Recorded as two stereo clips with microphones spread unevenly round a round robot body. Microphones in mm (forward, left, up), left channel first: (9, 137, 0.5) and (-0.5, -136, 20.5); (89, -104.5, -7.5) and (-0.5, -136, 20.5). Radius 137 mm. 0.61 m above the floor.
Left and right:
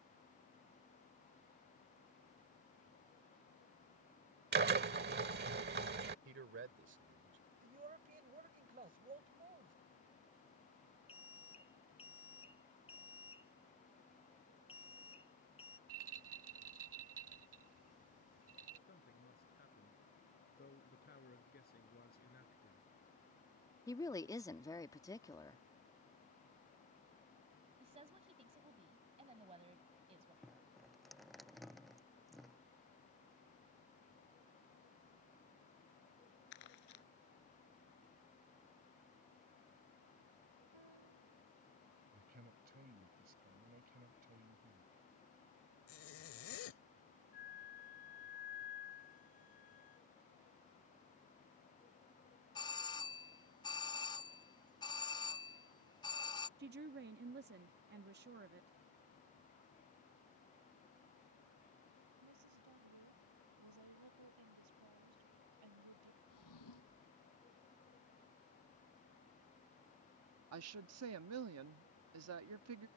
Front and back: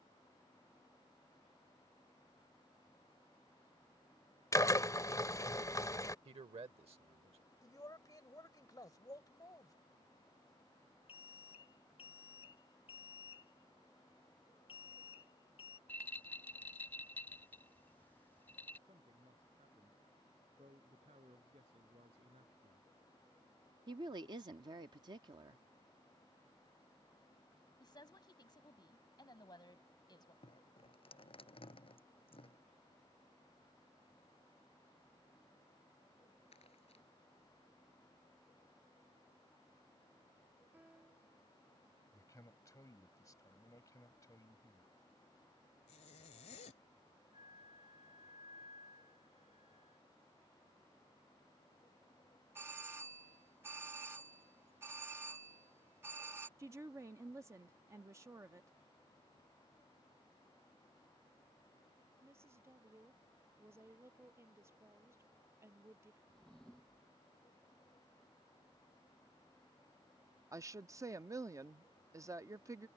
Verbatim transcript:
Peter read this news. The European working class won't move. Something must happen, though the power of guessing was inactive. He really isn't very particular. He says what he thinks it will be, and then the weather is what it will. I cannot tell you at this time, and I cannot tell you who. She drew rein and listened, and was sure of it. Missus W was a rebel indisposed, and would declare. I should say a million. Is that your figure?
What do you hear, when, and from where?
4.5 s a drill: 35° right
6.2 s a man speaking: 140° right
7.6 s a man speaking: 30° right
11.1 s an alarm: 20° left
15.9 s a rattle: 55° right
18.9 s a man speaking: 145° left
23.9 s a woman speaking: 150° left
27.8 s a woman speaking: 25° right
30.4 s dripping: straight ahead
36.5 s crumpling: 85° left
40.7 s a piano: 90° right
42.1 s a man speaking: 35° right
45.9 s a zipper: 45° left
47.3 s a flute: 80° left
52.5 s a doorbell: 125° left
56.6 s a woman speaking: 95° right
62.2 s a woman speaking: 100° right
66.3 s a drawer: 110° left
70.5 s a woman speaking: 95° right